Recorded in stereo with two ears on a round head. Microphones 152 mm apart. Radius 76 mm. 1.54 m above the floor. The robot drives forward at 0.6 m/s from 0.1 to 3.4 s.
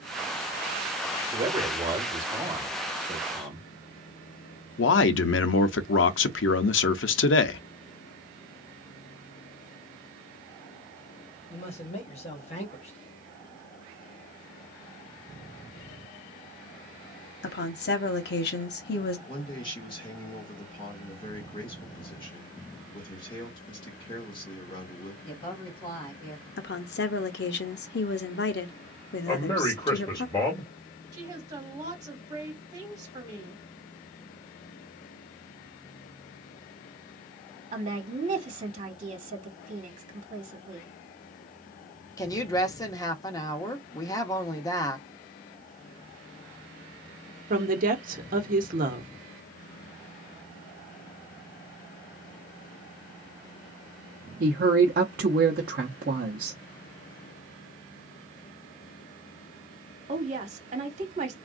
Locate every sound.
1.3 s a man speaking: 30° right (ahead or behind), 1.1 m; by 3.6 s 15° right (ahead or behind), 2 m
4.8 s a man speaking: 85° left, 0.6 m
11.5 s a man speaking: 40° left (ahead or behind), 1.2 m
17.4 s a woman speaking: 70° left (ahead or behind), 0.9 m
19.3 s a man speaking: 30° left (ahead or behind), 2 m
25.2 s a woman speaking: 30° left (ahead or behind), 1.7 m
26.6 s a woman speaking: 65° left (ahead or behind), 0.6 m
29.3 s a man speaking: 20° left (ahead or behind), 1.3 m
31.1 s a woman speaking: 25° right (ahead or behind), 1.7 m
37.7 s a woman speaking: 35° right (ahead or behind), 1.4 m
42.2 s a woman speaking: 20° left (ahead or behind), 0.8 m
47.5 s a woman speaking: 55° right (ahead or behind), 0.9 m
54.4 s a woman speaking: 60° right (ahead or behind), 0.6 m
60.1 s a woman speaking: 45° right (ahead or behind), 1.3 m